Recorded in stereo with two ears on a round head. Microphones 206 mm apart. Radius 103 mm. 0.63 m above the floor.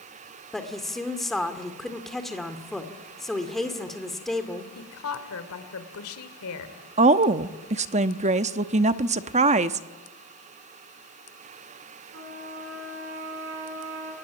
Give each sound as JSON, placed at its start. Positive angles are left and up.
{"t": 0.5, "sound": "a woman speaking", "side_deg": 0, "distance_m": 2.0}
{"t": 4.8, "sound": "a woman speaking", "side_deg": 70, "distance_m": 2.5}
{"t": 7.0, "sound": "a woman speaking", "side_deg": -30, "distance_m": 0.8}
{"t": 12.1, "sound": "a trumpet", "side_deg": -55, "distance_m": 6.5}